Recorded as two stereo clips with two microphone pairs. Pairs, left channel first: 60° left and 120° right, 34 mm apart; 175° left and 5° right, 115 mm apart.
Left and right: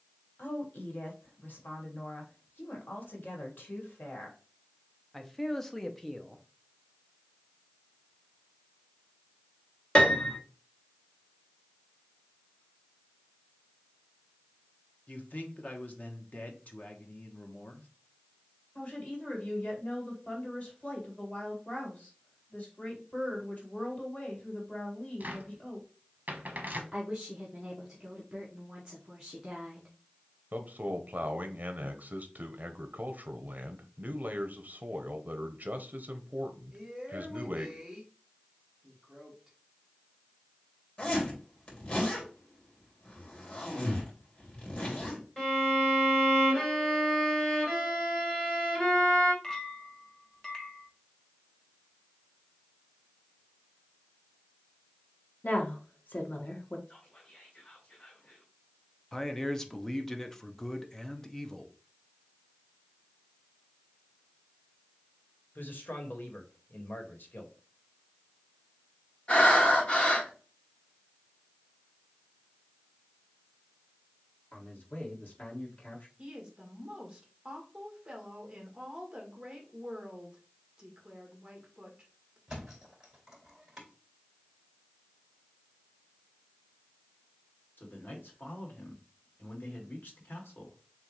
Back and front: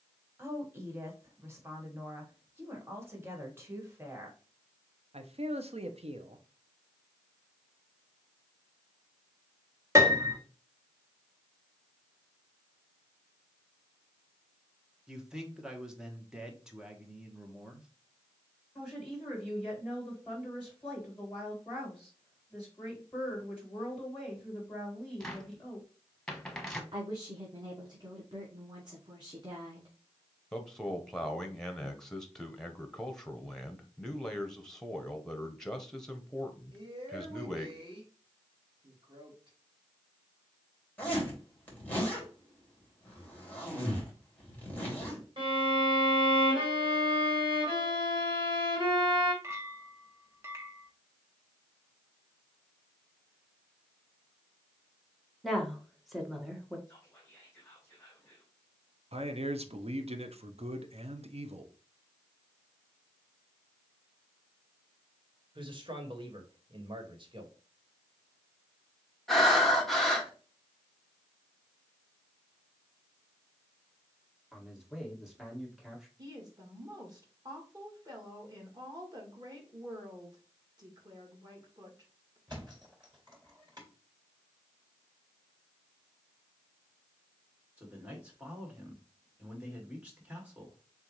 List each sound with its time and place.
0.4 s a woman speaking: 65° left, 1.8 m
5.1 s a man speaking: 25° right, 0.8 m
9.9 s a piano: 30° left, 1.3 m
15.1 s a man speaking: 80° left, 1.1 m
18.8 s a woman speaking: 95° left, 3.5 m
25.2 s a cupboard door: 100° right, 1.1 m
26.9 s a woman speaking: 50° right, 1.1 m
30.5 s a man speaking: 100° right, 0.9 m
36.7 s a woman speaking: 45° right, 1.9 m
41.0 s a zipper: 100° left, 2.5 m
45.4 s a violin: 20° right, 2 m
49.4 s a clink: 10° left, 1.0 m
55.4 s a woman speaking: 85° left, 1.3 m
56.9 s whispering: 105° left, 1.6 m
59.1 s a man speaking: 25° right, 0.7 m
65.5 s a man speaking: 40° left, 1.4 m
69.3 s breathing: 90° left, 1.3 m
74.5 s a man speaking: 80° left, 1.9 m
76.2 s a woman speaking: 55° right, 1.9 m
82.5 s a thud: 50° right, 3 m
87.8 s a man speaking: 75° left, 2.0 m